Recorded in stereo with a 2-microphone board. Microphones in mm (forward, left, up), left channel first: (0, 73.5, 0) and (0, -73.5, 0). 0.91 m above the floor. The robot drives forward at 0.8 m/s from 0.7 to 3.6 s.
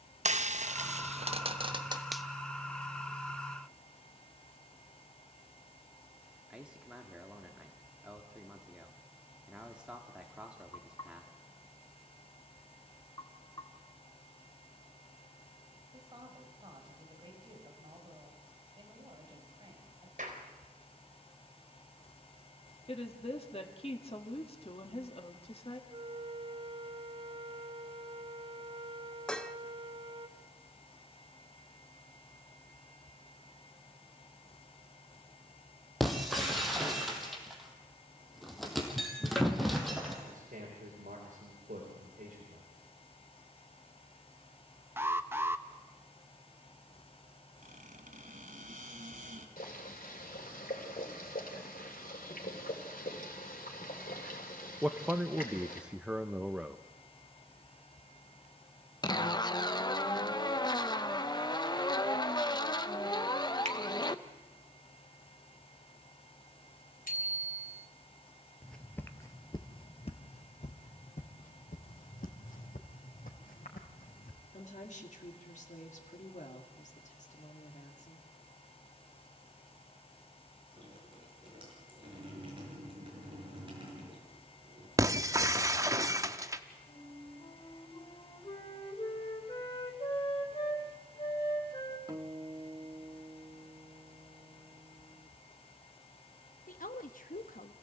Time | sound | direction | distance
0.2 | frying | 55° right (ahead or behind) | 0.8 m
2.1 | a finger snap | centre (ahead or behind) | 0.8 m
6.5 | a man speaking | 5° right (ahead or behind) | 1.8 m
10.7 | knocking | 35° left (ahead or behind) | 2 m
15.9 | a woman speaking | 30° right (ahead or behind) | 5 m
20.2 | a clap | 65° right (ahead or behind) | 4 m
22.9 | a woman speaking | 40° left (ahead or behind) | 2 m
25.9 | a flute | 35° right (ahead or behind) | 1.1 m
29.3 | dishes clattering | 5° left (ahead or behind) | 0.8 m
36.0 | breaking glass | centre (ahead or behind) | 3 m
40.3 | a man speaking | 75° right (ahead or behind) | 4.5 m
45.0 | an alarm | 15° right (ahead or behind) | 0.9 m
47.6 | a squeak | 70° right (ahead or behind) | 2.5 m
49.6 | boiling | 80° left | 3.5 m
54.8 | a man speaking | 5° right (ahead or behind) | 0.7 m
59.0 | a zipper | 30° left (ahead or behind) | 0.7 m
63.6 | a finger snap | 50° right (ahead or behind) | 1.7 m
67.1 | a bicycle bell | 70° left (ahead or behind) | 3 m
68.6 | footsteps | 5° left (ahead or behind) | 1.1 m
74.5 | a woman speaking | 55° left (ahead or behind) | 2.5 m
80.8 | dripping | 35° right (ahead or behind) | 6.5 m
85.0 | breaking glass | 25° right (ahead or behind) | 0.8 m
86.9 | a flute | 35° left (ahead or behind) | 4 m
92.1 | a guitar | 30° right (ahead or behind) | 1.4 m
96.7 | a woman speaking | 70° left (ahead or behind) | 1.1 m